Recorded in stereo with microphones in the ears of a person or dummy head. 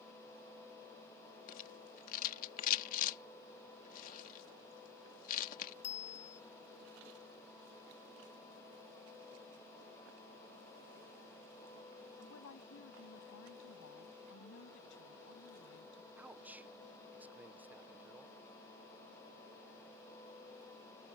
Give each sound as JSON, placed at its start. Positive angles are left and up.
{"t": 1.5, "sound": "a rattle", "side_deg": 50}
{"t": 5.8, "sound": "a bicycle bell", "side_deg": 60}
{"t": 12.2, "sound": "a woman speaking", "side_deg": 70}
{"t": 16.2, "sound": "a man speaking", "side_deg": -5}